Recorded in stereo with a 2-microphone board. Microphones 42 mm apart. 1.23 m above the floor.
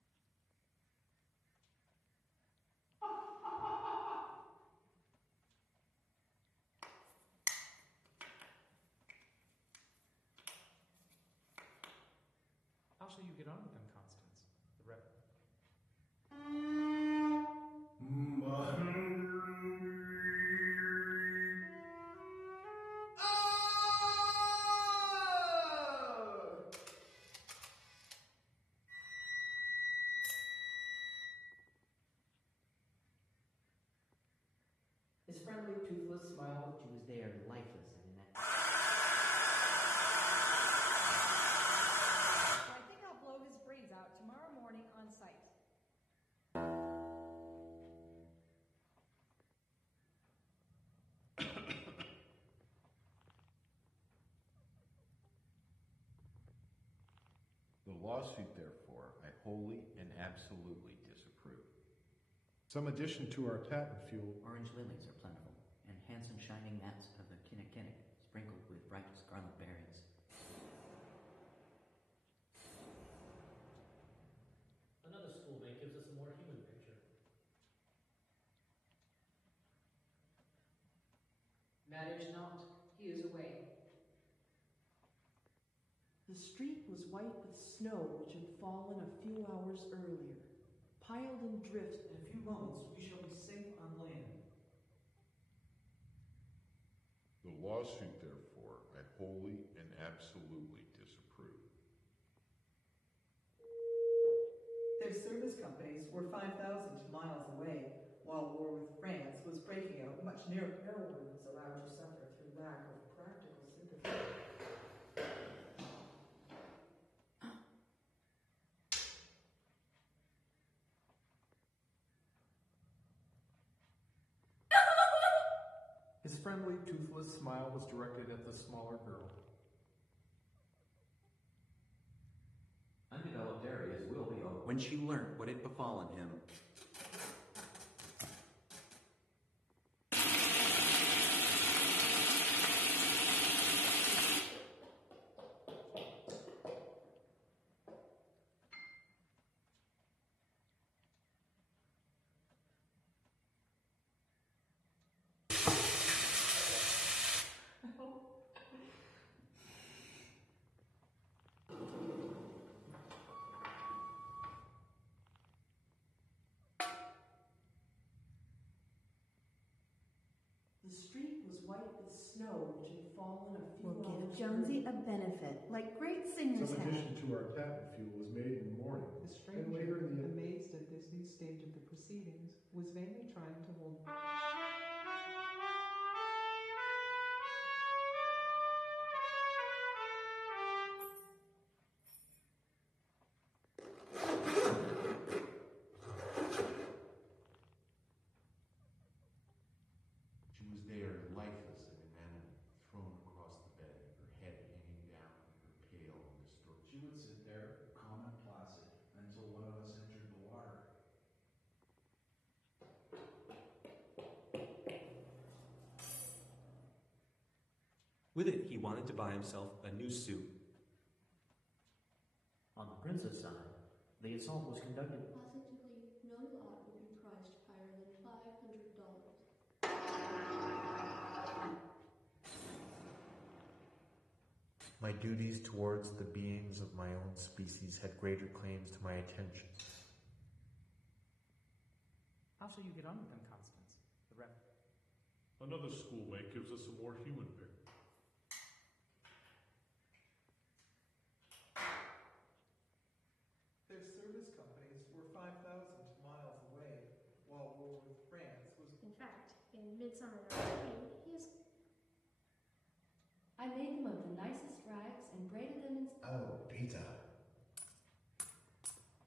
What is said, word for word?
How shall you get on with them, Constance? The Reverend. His friendly, toothless smile, she was there, lifeless and inanimate. I think I'll blow his brains out tomorrow morning on site. The lawsuit, therefore, I wholly and absolutely disapprove. Some addition to our patent fuel. Orange lilies are plentiful, and handsome shining mats of the kinnikinnick, sprinkled with bright scarlet berries. Another schoolmate gives us a more human picture. Matters not, he is away. The street was white with snow which had fallen a few hours earlier. Piled in drift, in a few moments we shall be safe on land. The lawsuit, therefore, I wholly and absolutely disapprove. Their service companies were five thousand miles away, while war with France was breaking out much nearer. No one was allowed to suffer through lack of practical sympathy. His friendly, toothless smile was directed at the smaller girl. Undeveloped areas will be open. When she learnt what had befallen him, the street was white with snow which had fallen a few hours. We'll give Jonesy a benefit, like great singers have. Some addition to our patent fuel was made in the morning. The stranger, and later in the amazed at this new stage of the proceedings, was vainly trying to hold. She was there, lifeless and inanimate, thrown across the bed, her head hanging down, her pale and distorted. She would sit there, calm and placid, until one of us entered the water. With it, he wanted to buy himself a new suit. On the prince's side, the assault was conducted. Positively, no lot will be priced higher than five hundred dollars. My duties towards the beings of my own species had greater claims to my attention. How shall you get on with them, Constance? The Reverend. Another schoolmate gives us a more human picture. Their service companies were five thousand miles away, while war with France was... In fact, in Midsummer Night's Dream, he is... I made them of the nicest rags and braided them in... Oh, Peter.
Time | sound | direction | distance
3.0 | laughter | 15° left (ahead or behind) | 3 m
6.8 | a crack | 40° right (ahead or behind) | 1.2 m
13.0 | a man speaking | 5° left (ahead or behind) | 0.9 m
16.3 | a shout | 15° left (ahead or behind) | 2 m
18.0 | singing | 70° left (ahead or behind) | 3.5 m
21.6 | a flute | 5° right (ahead or behind) | 0.7 m
23.2 | a scream | 80° left | 1.9 m
26.7 | a camera shutter | 5° left (ahead or behind) | 0.7 m
28.9 | a flute | 65° left (ahead or behind) | 4 m
30.2 | a dropped coin | 15° left (ahead or behind) | 1.1 m
35.3 | a man speaking | 45° left (ahead or behind) | 3.5 m
36.8 | a man speaking | 35° left (ahead or behind) | 0.8 m
38.4 | a hair dryer | 80° left | 0.7 m
42.7 | a woman speaking | 55° left (ahead or behind) | 1.0 m
46.5 | a guitar | 55° right (ahead or behind) | 0.5 m
51.4 | a cough | centre (ahead or behind) | 0.9 m
57.9 | a man speaking | 45° right (ahead or behind) | 0.6 m
62.7 | a man speaking | centre (ahead or behind) | 0.6 m
64.4 | a man speaking | 40° left (ahead or behind) | 0.8 m
70.3 | an explosion | 80° left | 4.5 m
75.0 | a man speaking | 50° left (ahead or behind) | 4 m
81.8 | a woman speaking | 35° left (ahead or behind) | 3 m
86.3 | a woman speaking | 35° left (ahead or behind) | 0.7 m
92.1 | a man speaking | 80° left | 4 m
97.4 | a man speaking | 10° right (ahead or behind) | 0.7 m
103.6 | an alarm | 75° left (ahead or behind) | 4.5 m
105.0 | a woman speaking | 55° left (ahead or behind) | 2.5 m
110.8 | a woman speaking | 85° left | 4.5 m
114.0 | footsteps | 15° right (ahead or behind) | 1.4 m
117.4 | a gasp | 30° right (ahead or behind) | 0.5 m
118.9 | breaking glass | 40° left (ahead or behind) | 3.5 m
124.7 | a scream | 35° left (ahead or behind) | 0.8 m
126.2 | a man speaking | 75° left (ahead or behind) | 1.0 m
133.1 | a man speaking | 65° left (ahead or behind) | 1.5 m
134.7 | a man speaking | 20° right (ahead or behind) | 0.7 m
136.5 | tape being pulled | 10° right (ahead or behind) | 0.9 m
138.0 | tearing paper | 60° right (ahead or behind) | 0.5 m
140.1 | frying | 65° left (ahead or behind) | 0.9 m
144.5 | running footsteps | 60° left (ahead or behind) | 2.5 m
148.7 | a piano | 25° left (ahead or behind) | 1.4 m
155.5 | frying | 15° right (ahead or behind) | 0.7 m
157.5 | laughter | 50° left (ahead or behind) | 1.6 m
161.7 | a sliding door | 30° right (ahead or behind) | 0.9 m
166.8 | a snare drum | 35° left (ahead or behind) | 0.7 m
170.8 | a woman speaking | 85° left | 2 m
173.8 | a woman speaking | 60° left (ahead or behind) | 1.0 m
176.6 | a man speaking | 80° left | 1.7 m
179.2 | a woman speaking | 5° left (ahead or behind) | 0.7 m
184.1 | a trumpet | 5° left (ahead or behind) | 1.9 m
191.0 | keys jangling | 35° left (ahead or behind) | 2.5 m
193.8 | a zipper | 5° left (ahead or behind) | 0.9 m
200.5 | a man speaking | 15° left (ahead or behind) | 2.5 m
206.8 | a man speaking | 80° left | 2.5 m
212.8 | running footsteps | 50° left (ahead or behind) | 2 m
215.0 | cutlery clinking | 70° left (ahead or behind) | 2.0 m
218.3 | a man speaking | centre (ahead or behind) | 0.7 m
222.8 | a man speaking | 75° left (ahead or behind) | 1.4 m
225.3 | a woman speaking | 15° left (ahead or behind) | 2.5 m
229.8 | a sliding door | 10° left (ahead or behind) | 0.8 m
232.4 | an explosion | 20° left (ahead or behind) | 0.8 m
235.0 | a man speaking | 60° right (ahead or behind) | 0.6 m
239.7 | a dropped coin | 50° left (ahead or behind) | 1.9 m
242.6 | a man speaking | 80° left | 0.6 m
245.6 | a man speaking | 25° left (ahead or behind) | 0.9 m
247.9 | a crack | 85° left | 3.5 m
251.8 | a clap | 65° left (ahead or behind) | 4.5 m
253.9 | a woman speaking | 65° left (ahead or behind) | 2.5 m
259.0 | a woman speaking | 5° left (ahead or behind) | 1.8 m
260.5 | a gunshot | 85° left | 3.5 m
263.6 | a woman speaking | centre (ahead or behind) | 1.2 m
266.2 | a man speaking | 35° left (ahead or behind) | 3.5 m
267.8 | a dropped coin | 5° right (ahead or behind) | 0.6 m